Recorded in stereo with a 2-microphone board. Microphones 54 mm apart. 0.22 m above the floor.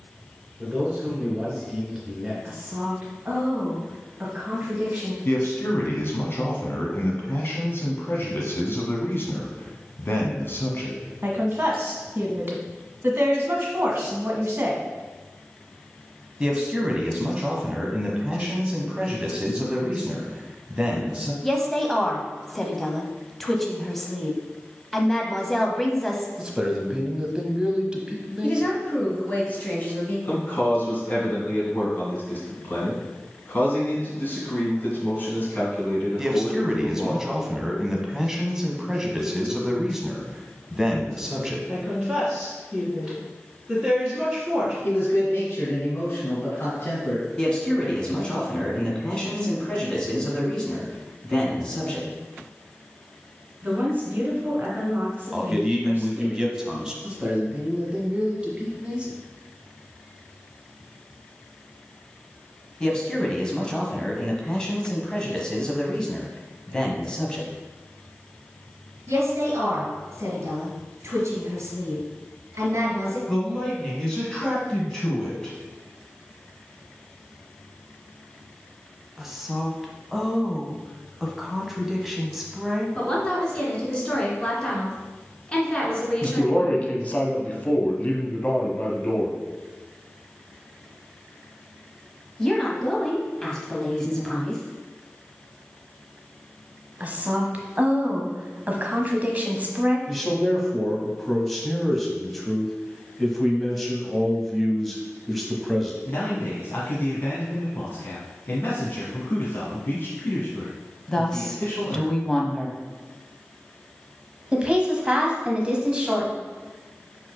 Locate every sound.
0.6 s a man speaking: 10° right (ahead or behind), 2.5 m
2.4 s a woman speaking: 25° right (ahead or behind), 1.8 m
5.2 s a man speaking: 45° left (ahead or behind), 1.6 m
11.2 s a woman speaking: 45° right (ahead or behind), 1.6 m
16.4 s a man speaking: 20° right (ahead or behind), 1.2 m
21.4 s a woman speaking: 5° left (ahead or behind), 0.9 m
26.4 s a man speaking: 15° right (ahead or behind), 0.9 m
28.4 s a woman speaking: 30° left (ahead or behind), 1.5 m
30.3 s a man speaking: 40° left (ahead or behind), 1.9 m
36.2 s a man speaking: 10° right (ahead or behind), 1.2 m
41.7 s a woman speaking: 15° right (ahead or behind), 2 m
44.8 s a man speaking: 50° left (ahead or behind), 1.7 m
47.4 s a man speaking: 20° left (ahead or behind), 2 m
53.6 s a woman speaking: 40° right (ahead or behind), 2 m
55.3 s a man speaking: 15° right (ahead or behind), 1.1 m
57.0 s a man speaking: 20° right (ahead or behind), 1.6 m
62.8 s a man speaking: 15° left (ahead or behind), 1.3 m
69.1 s a woman speaking: 70° right (ahead or behind), 2.5 m
73.3 s a man speaking: 10° left (ahead or behind), 2.5 m
79.2 s a woman speaking: 5° right (ahead or behind), 1.2 m
83.0 s a woman speaking: 20° left (ahead or behind), 2 m
86.2 s a man speaking: 30° left (ahead or behind), 1.1 m
92.4 s a woman speaking: 10° left (ahead or behind), 1.4 m
97.0 s a woman speaking: 30° right (ahead or behind), 1.1 m
100.1 s a man speaking: 5° left (ahead or behind), 1.3 m
106.0 s a man speaking: 40° left (ahead or behind), 1.4 m
111.1 s a woman speaking: 10° left (ahead or behind), 1.0 m
114.5 s a woman speaking: 20° right (ahead or behind), 1.2 m